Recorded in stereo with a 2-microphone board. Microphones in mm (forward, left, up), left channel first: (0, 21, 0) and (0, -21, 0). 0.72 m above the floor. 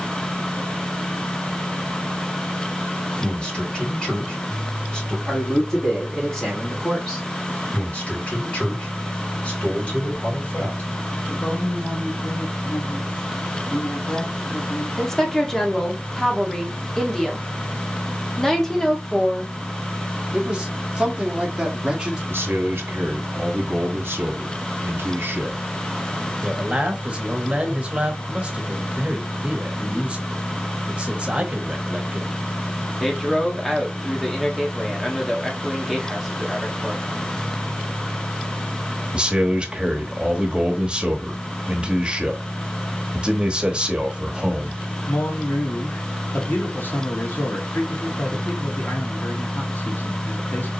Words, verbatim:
Went straight to the church. I removed the bed and examined the corpse. Went straight to the church. Stole to the pot of fat. Inspector General, Cavalry, India. nineteen oh four. It was something like that wretched. The sailors carried all the gold and silver into the ship. Yeah, the laugh was the old man. His laugh must have been very clear and musical, since I can recollect it. They drove out through the inner gateway and under the echoing gatehouse of the outer court. The sailors carried all the gold and silver into the ship, and then they set sail for home. Mont Rouge, a beautiful summer resort frequented by the people of the island during the hot season, and a place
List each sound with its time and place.
3.2 s a man speaking: 25° left (ahead or behind), 3 m
5.3 s a man speaking: 10° left (ahead or behind), 2.5 m
7.7 s a man speaking: 35° left (ahead or behind), 2.5 m
11.3 s a woman speaking: 35° left (ahead or behind), 1.2 m
15.0 s a woman speaking: 10° left (ahead or behind), 1.2 m
20.3 s a man speaking: 20° right (ahead or behind), 1.5 m
22.3 s a man speaking: 65° right (ahead or behind), 1.1 m
26.4 s a man speaking: 30° right (ahead or behind), 1.2 m
33.0 s a man speaking: centre (ahead or behind), 0.9 m
39.1 s a man speaking: 20° right (ahead or behind), 1.0 m
45.1 s a man speaking: 55° left (ahead or behind), 1.3 m